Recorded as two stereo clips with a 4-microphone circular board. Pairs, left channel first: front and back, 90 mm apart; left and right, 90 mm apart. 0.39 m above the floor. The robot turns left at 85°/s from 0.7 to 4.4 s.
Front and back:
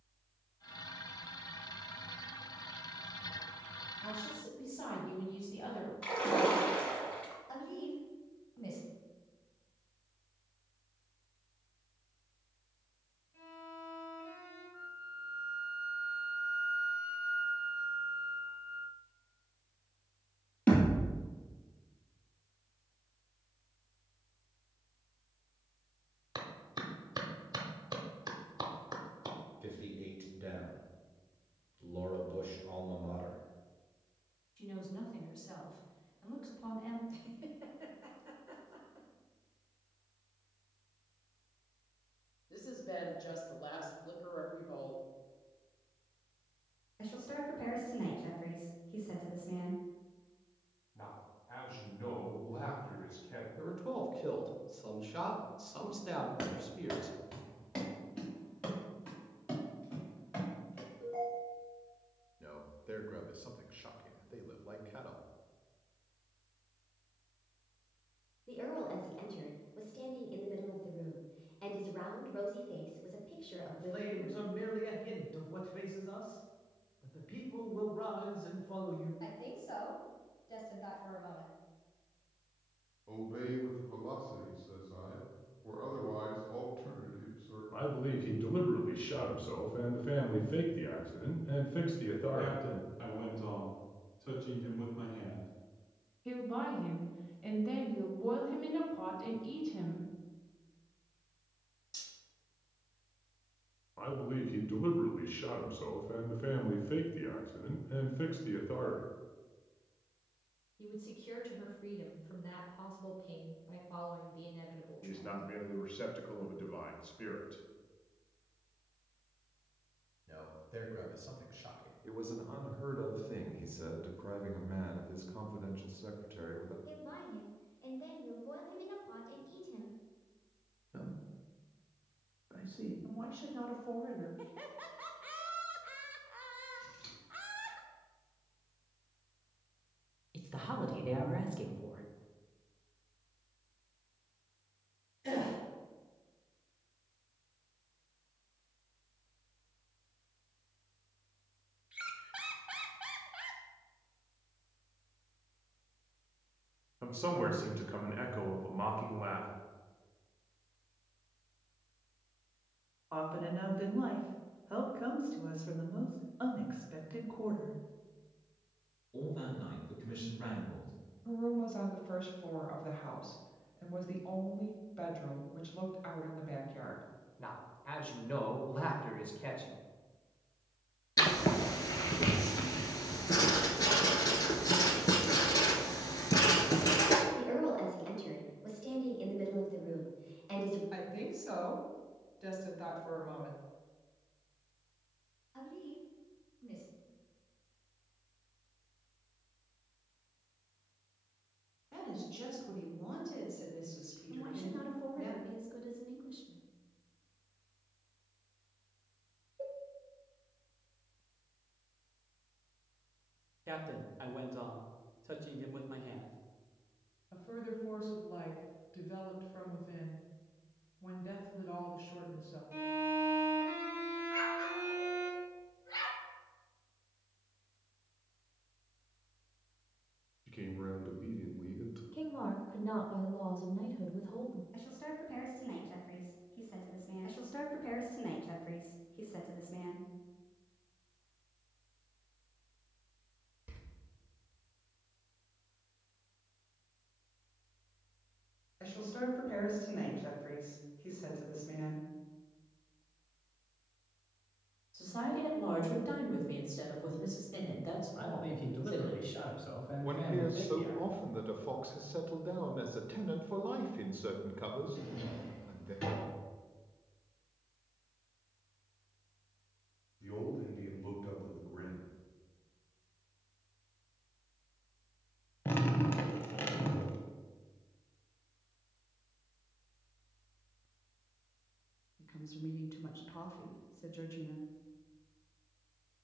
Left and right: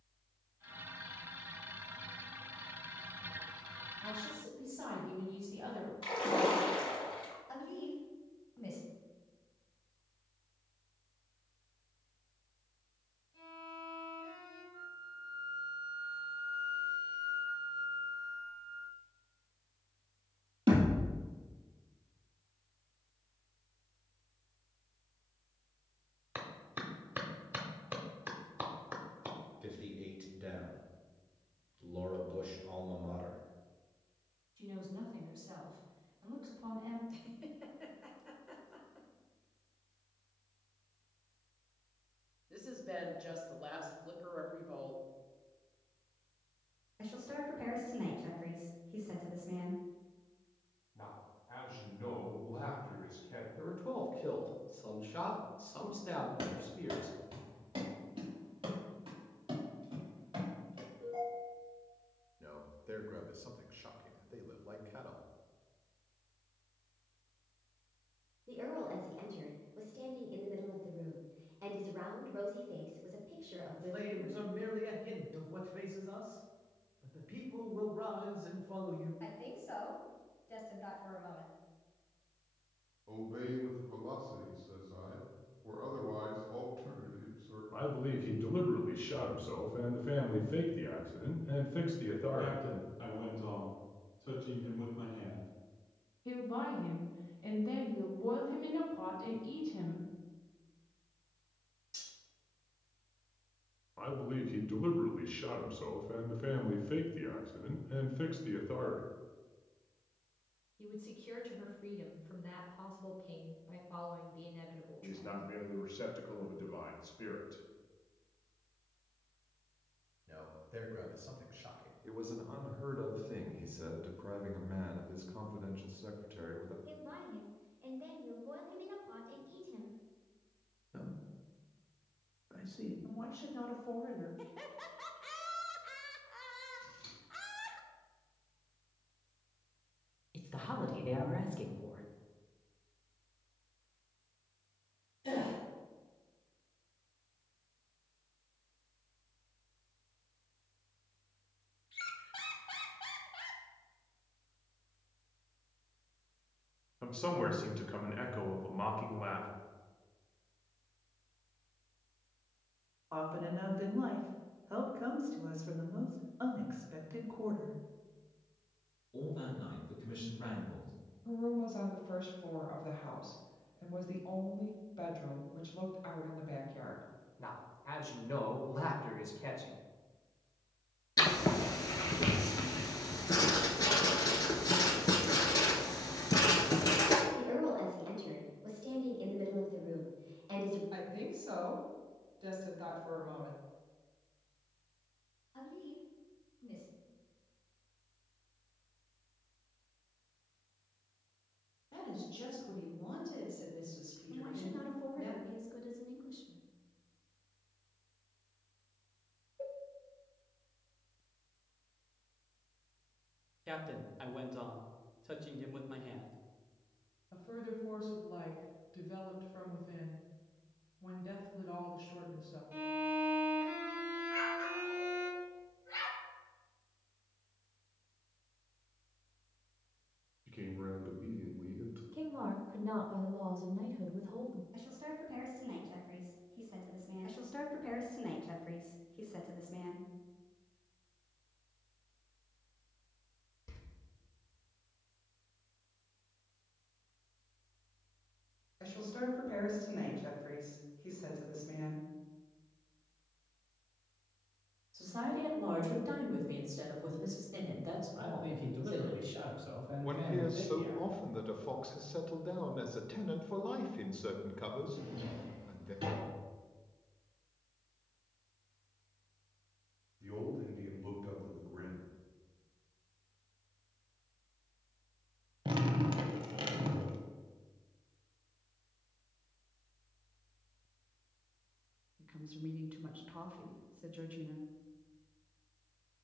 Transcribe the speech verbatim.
I shall sit beside you and use the other. Aviv, Miss. fifty-eight down. Laura Bush alma mater. She knows nothing herself, and looks upon em... This has been just the last flicker of revolt. I shall start repairs tonight, Jeffries, he said to this man. Now, as you know, last year is Ken. There were twelve killed, some shot, some stabbed with their spears. No, their grub is something shocking. They live like cattle. The Earl, as he entered, was standing in the middle of the room, and his round, rosy face was a picture of good humor. The flames are merely a hint of what faces us, but the people will rise and follow you. I think so. Destin thought for a moment. Obey with velocity, says I, for otherwise alternatives are... I believe he deliberately shot himself, and the family faked the accident and fixed the authority. Captain, I went on, touching him with my hand. He'll buy him, and then we'll boil him in a pot and eat him. I believe he deliberately shot himself, and the family faked the accident and fixed the authority. He would secure to her freedom from that possible pain by following the inevitable trend. He is not merely a receptacle of a divine spirit. No, their grub is something shocking. It was an unheard of thing, he said, depriving a man of his confidential secretary without... He'll buy him, and then we'll boil him in a pot and eat him. Oh, I see. And why should not a foreigner... It's the holiday they are asking for. Ugh. From somewhere seemed to come an echo of a mocking laugh. Often enough in life, help comes to us from the most unexpected quarter. All that night the commission wrangled. Her room was on the first floor of the house, and was the only bedroom which looked out on the backyard. Now, as you know, laughter is catching. The Earl, as he entered, was standing in the middle of the room, and his... I think so. Destin thought for a moment. Aviv, Miss... That is just what he wanted, said Missus Peterkin. And why should not a foreigner that... be as good as an Englishman? Captain, I went on, touching him with my hand. A further force of light developed from within, when death lit all the short of itself. She came round obediently until... King Mark could not by the laws of knighthood withhold them. I shall start repairs tonight, Jeffries, he said to this man. I shall start repairs tonight, Jeffries, he said to this man. I shall start repairs tonight, Jeffries, he said to this man. Society at large would dine with me instead of with Missus Innet, that's all. I believe he deliberately shot himself and... One hears so often that a fox has settled down as a tenant for life in certain covers, and then... The old Indian looked up with a grin. It comes from eating too much toffee, said Georgina.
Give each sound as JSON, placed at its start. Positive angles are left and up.
{"t": 4.0, "sound": "a woman speaking", "azimuth_deg": -15, "distance_m": 2.0}
{"t": 6.0, "sound": "a splash", "azimuth_deg": 75, "distance_m": 1.8}
{"t": 7.5, "sound": "a woman speaking", "azimuth_deg": 40, "distance_m": 1.8}
{"t": 13.3, "sound": "a violin", "azimuth_deg": 65, "distance_m": 2.5}
{"t": 14.7, "sound": "a flute", "azimuth_deg": -105, "distance_m": 0.6}
{"t": 20.7, "sound": "a thud", "azimuth_deg": -70, "distance_m": 2.5}
{"t": 26.4, "sound": "a clap", "azimuth_deg": -150, "distance_m": 1.0}
{"t": 29.6, "sound": "a man speaking", "azimuth_deg": -150, "distance_m": 1.4}
{"t": 34.6, "sound": "a woman speaking", "azimuth_deg": -80, "distance_m": 3.0}
{"t": 37.1, "sound": "a giggle", "azimuth_deg": -165, "distance_m": 1.4}
{"t": 42.5, "sound": "a woman speaking", "azimuth_deg": -15, "distance_m": 1.4}
{"t": 47.0, "sound": "a woman speaking", "azimuth_deg": -50, "distance_m": 1.6}
{"t": 51.0, "sound": "a man speaking", "azimuth_deg": 65, "distance_m": 2.5}
{"t": 53.6, "sound": "a man speaking", "azimuth_deg": 100, "distance_m": 1.1}
{"t": 56.4, "sound": "running footsteps", "azimuth_deg": -100, "distance_m": 1.4}
{"t": 61.0, "sound": "a ringtone", "azimuth_deg": -70, "distance_m": 3.0}
{"t": 62.4, "sound": "a man speaking", "azimuth_deg": -125, "distance_m": 0.8}
{"t": 68.5, "sound": "a woman speaking", "azimuth_deg": -75, "distance_m": 1.1}
{"t": 73.8, "sound": "a man speaking", "azimuth_deg": -60, "distance_m": 1.4}
{"t": 79.2, "sound": "a woman speaking", "azimuth_deg": 35, "distance_m": 1.8}
{"t": 83.1, "sound": "a man speaking", "azimuth_deg": -110, "distance_m": 1.3}
{"t": 87.7, "sound": "a man speaking", "azimuth_deg": 55, "distance_m": 1.0}
{"t": 92.4, "sound": "a man speaking", "azimuth_deg": 85, "distance_m": 3.0}
{"t": 96.2, "sound": "a woman speaking", "azimuth_deg": 85, "distance_m": 2.0}
{"t": 101.9, "sound": "cutlery clinking", "azimuth_deg": -45, "distance_m": 1.7}
{"t": 104.0, "sound": "a man speaking", "azimuth_deg": 30, "distance_m": 0.9}
{"t": 110.8, "sound": "a woman speaking", "azimuth_deg": 40, "distance_m": 1.0}
{"t": 115.0, "sound": "a man speaking", "azimuth_deg": 70, "distance_m": 1.1}
{"t": 120.3, "sound": "a man speaking", "azimuth_deg": -135, "distance_m": 1.6}
{"t": 122.0, "sound": "a man speaking", "azimuth_deg": -140, "distance_m": 1.0}
{"t": 126.8, "sound": "a woman speaking", "azimuth_deg": -40, "distance_m": 1.5}
{"t": 130.9, "sound": "a man speaking", "azimuth_deg": -175, "distance_m": 1.4}
{"t": 133.0, "sound": "a woman speaking", "azimuth_deg": 130, "distance_m": 1.7}
{"t": 134.4, "sound": "laughter", "azimuth_deg": 175, "distance_m": 0.8}
{"t": 136.8, "sound": "scissors", "azimuth_deg": 100, "distance_m": 2.5}
{"t": 140.3, "sound": "a woman speaking", "azimuth_deg": 130, "distance_m": 1.0}
{"t": 145.2, "sound": "a gasp", "azimuth_deg": 95, "distance_m": 3.0}
{"t": 151.9, "sound": "a squeak", "azimuth_deg": 105, "distance_m": 0.8}
{"t": 157.0, "sound": "a man speaking", "azimuth_deg": 155, "distance_m": 0.9}
{"t": 163.1, "sound": "a woman speaking", "azimuth_deg": -125, "distance_m": 1.3}
{"t": 169.1, "sound": "a man speaking", "azimuth_deg": 75, "distance_m": 3.0}
{"t": 171.2, "sound": "a woman speaking", "azimuth_deg": 75, "distance_m": 1.7}
{"t": 177.4, "sound": "a man speaking", "azimuth_deg": 70, "distance_m": 1.2}
{"t": 181.2, "sound": "writing", "azimuth_deg": 45, "distance_m": 0.9}
{"t": 187.3, "sound": "a woman speaking", "azimuth_deg": -95, "distance_m": 2.5}
{"t": 190.9, "sound": "a woman speaking", "azimuth_deg": -95, "distance_m": 2.0}
{"t": 195.5, "sound": "a woman speaking", "azimuth_deg": 85, "distance_m": 3.0}
{"t": 201.9, "sound": "a woman speaking", "azimuth_deg": 100, "distance_m": 3.0}
{"t": 204.3, "sound": "a woman speaking", "azimuth_deg": 110, "distance_m": 1.0}
{"t": 209.6, "sound": "a cowbell", "azimuth_deg": 140, "distance_m": 0.7}
{"t": 213.7, "sound": "a man speaking", "azimuth_deg": -165, "distance_m": 0.9}
{"t": 217.3, "sound": "a woman speaking", "azimuth_deg": 55, "distance_m": 2.0}
{"t": 222.7, "sound": "a violin", "azimuth_deg": -140, "distance_m": 0.9}
{"t": 224.3, "sound": "an explosion", "azimuth_deg": 40, "distance_m": 0.8}
{"t": 230.5, "sound": "a man speaking", "azimuth_deg": -90, "distance_m": 0.8}
{"t": 232.1, "sound": "a woman speaking", "azimuth_deg": -50, "distance_m": 1.1}
{"t": 234.7, "sound": "a woman speaking", "azimuth_deg": -70, "distance_m": 2.5}
{"t": 237.2, "sound": "a woman speaking", "azimuth_deg": 35, "distance_m": 1.0}
{"t": 243.7, "sound": "a door slam", "azimuth_deg": 120, "distance_m": 0.9}
{"t": 248.8, "sound": "a woman speaking", "azimuth_deg": 65, "distance_m": 2.5}
{"t": 254.9, "sound": "a woman speaking", "azimuth_deg": -55, "distance_m": 2.5}
{"t": 258.1, "sound": "a man speaking", "azimuth_deg": -75, "distance_m": 1.9}
{"t": 260.0, "sound": "a man speaking", "azimuth_deg": 150, "distance_m": 0.8}
{"t": 264.9, "sound": "a drawer", "azimuth_deg": -80, "distance_m": 3.0}
{"t": 270.2, "sound": "a man speaking", "azimuth_deg": -55, "distance_m": 2.5}
{"t": 275.6, "sound": "dripping", "azimuth_deg": -65, "distance_m": 0.7}
{"t": 282.2, "sound": "a woman speaking", "azimuth_deg": -30, "distance_m": 1.1}